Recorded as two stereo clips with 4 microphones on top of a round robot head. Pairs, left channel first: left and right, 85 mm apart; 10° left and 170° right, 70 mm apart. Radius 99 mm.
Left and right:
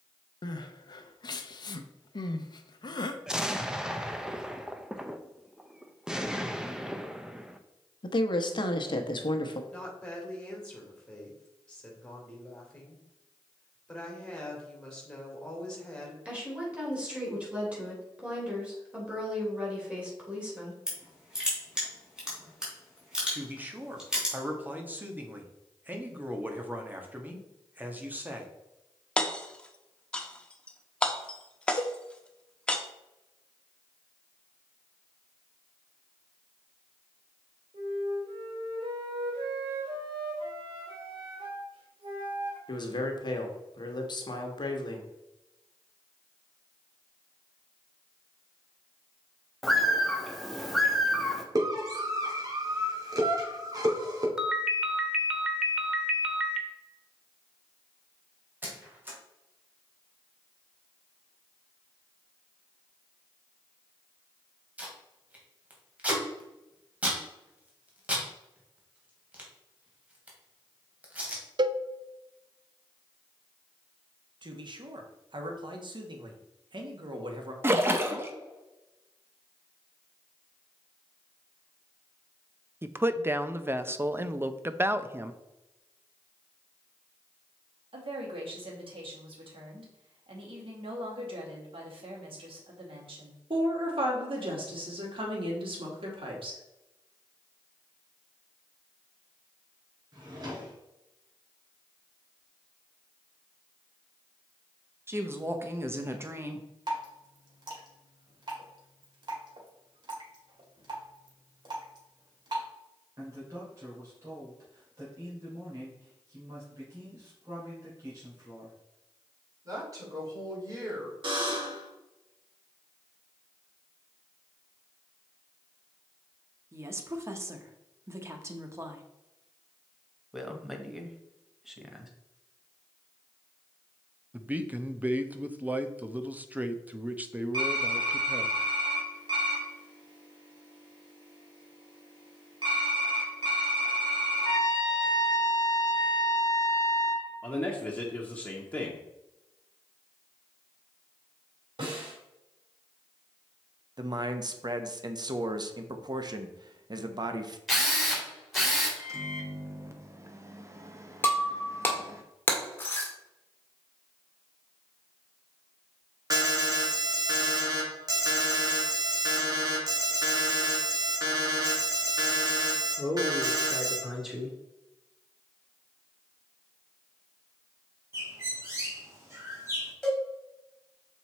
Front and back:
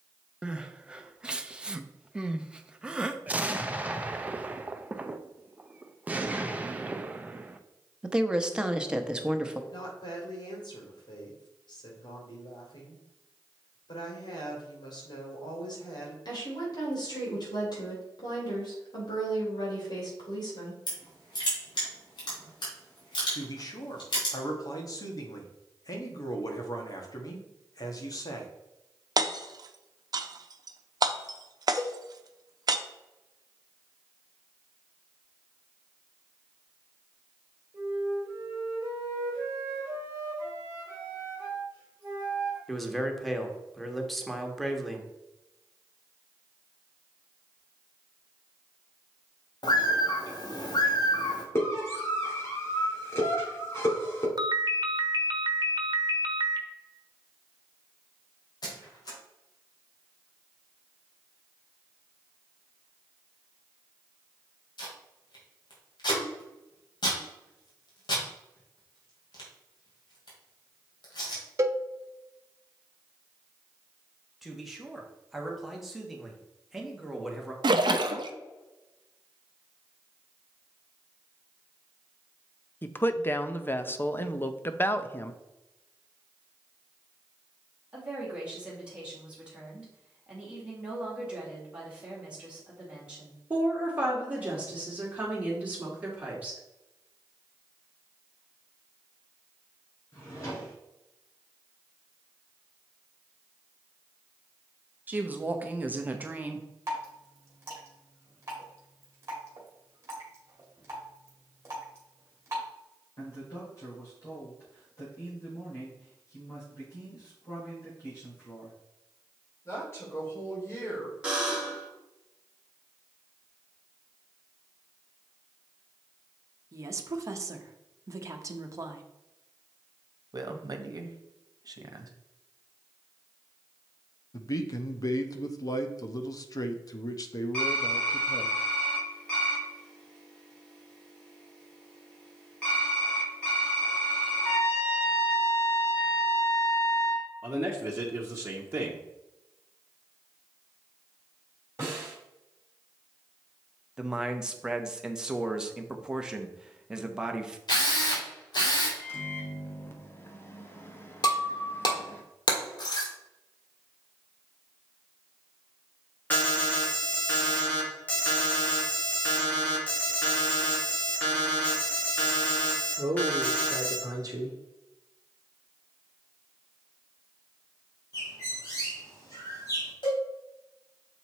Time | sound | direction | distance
0.4 | crying | 115° left | 0.7 m
3.3 | an explosion | 160° right | 0.8 m
8.0 | a woman speaking | 110° left | 1.0 m
9.7 | a woman speaking | 10° left | 2.5 m
16.2 | a woman speaking | 15° right | 3.5 m
20.9 | crushing | 10° right | 3 m
23.3 | a man speaking | 20° right | 1.4 m
29.2 | hammering | 165° left | 0.8 m
31.8 | a cowbell | 55° left | 1.1 m
37.7 | a flute | 110° right | 2.5 m
42.7 | a man speaking | 100° left | 1.3 m
49.6 | a bird | straight ahead | 1.3 m
51.5 | a scream | 45° right | 2.5 m
54.4 | a ringtone | 170° right | 1.0 m
58.6 | a squeak | 25° right | 2.5 m
64.8 | tape being pulled | 15° right | 2 m
71.6 | a cowbell | 125° right | 0.5 m
74.4 | a man speaking | 85° right | 1.4 m
77.6 | a splash | 155° right | 0.5 m
82.8 | a woman speaking | 35° right | 0.6 m
87.9 | a woman speaking | 95° right | 2.5 m
93.5 | a woman speaking | 100° right | 2 m
100.1 | a drawer | 50° right | 2.5 m
105.1 | a woman speaking | 125° right | 0.9 m
106.9 | dripping | 115° right | 2 m
113.2 | a man speaking | 35° right | 3.5 m
119.7 | a woman speaking | 45° right | 3.5 m
121.2 | a buzzer | 95° right | 2.5 m
126.7 | a woman speaking | 140° right | 1.1 m
130.3 | a man speaking | 175° right | 1.2 m
134.3 | a man speaking | 20° right | 0.8 m
137.5 | typing on a keyboard | 70° right | 3 m
144.4 | a trumpet | 50° left | 1.6 m
147.4 | a man speaking | 150° left | 1.1 m
151.8 | a snare drum | 115° right | 3 m
154.0 | a man speaking | 95° right | 0.9 m
157.7 | a drill | straight ahead | 4 m
159.0 | a microwave | 40° right | 1.0 m
161.2 | breaking glass | 25° left | 1.7 m
166.3 | an alarm | 55° right | 2.5 m
173.0 | a man speaking | 175° right | 1.0 m
178.1 | a bird | 35° right | 3 m
180.0 | a cowbell | 5° left | 3.5 m